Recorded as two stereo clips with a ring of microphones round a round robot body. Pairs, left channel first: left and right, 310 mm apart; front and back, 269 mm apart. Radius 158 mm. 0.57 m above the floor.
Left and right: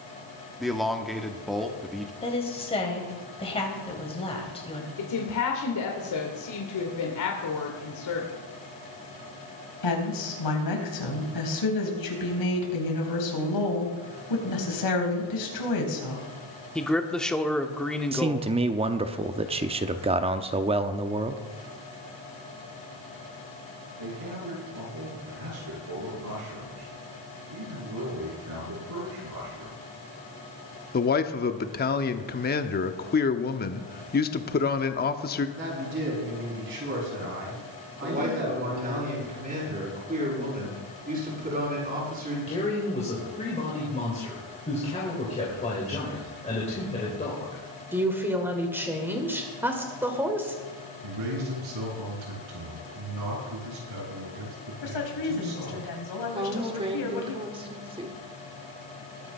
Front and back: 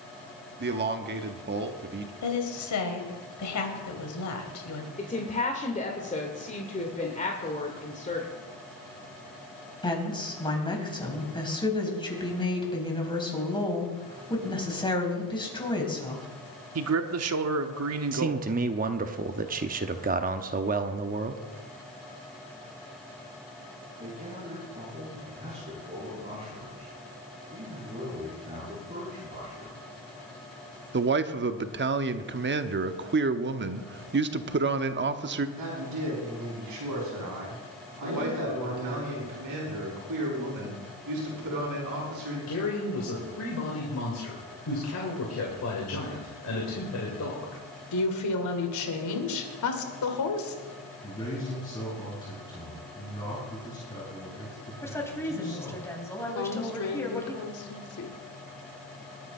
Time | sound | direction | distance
0.6 | a man speaking | straight behind | 1.2 m
2.2 | a woman speaking | 20° left | 3 m
5.0 | a woman speaking | 60° left | 2.0 m
9.8 | a woman speaking | 75° left | 4 m
16.8 | a man speaking | straight behind | 1.1 m
18.1 | a man speaking | 150° right | 0.7 m
24.0 | a man speaking | 115° right | 8 m
30.9 | a man speaking | 145° left | 0.9 m
35.6 | a man speaking | 145° right | 6 m
38.0 | a man speaking | 155° right | 7 m
42.5 | a man speaking | 20° left | 2.5 m
47.9 | a woman speaking | 5° right | 2.5 m
51.0 | a man speaking | 80° right | 7.5 m
54.8 | a woman speaking | 80° left | 3.5 m
56.3 | a woman speaking | 20° right | 1.9 m